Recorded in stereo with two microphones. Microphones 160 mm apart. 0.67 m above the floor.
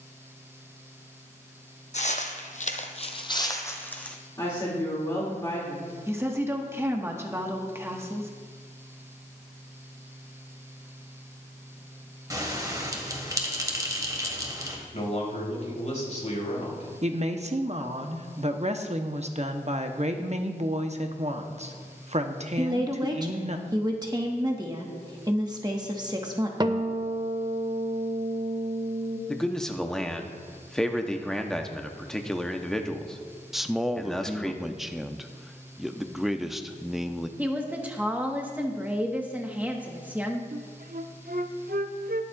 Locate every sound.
1.9 s footsteps: 45° left (ahead or behind), 1.4 m; by 4.2 s 5° left (ahead or behind), 1.7 m
4.4 s a woman speaking: 25° left (ahead or behind), 2.0 m
6.1 s a woman speaking: 15° right (ahead or behind), 1.2 m
12.3 s a bell: 20° right (ahead or behind), 1.6 m
14.9 s a man speaking: 50° left (ahead or behind), 3.5 m
17.0 s a woman speaking: 45° right (ahead or behind), 0.8 m
22.6 s a woman speaking: 25° right (ahead or behind), 1.1 m
26.6 s a guitar: 25° right (ahead or behind), 0.7 m
29.3 s a man speaking: 5° left (ahead or behind), 0.8 m
33.5 s a man speaking: centre (ahead or behind), 0.6 m
37.4 s a woman speaking: 10° right (ahead or behind), 1.0 m
40.5 s a flute: 75° right (ahead or behind), 0.6 m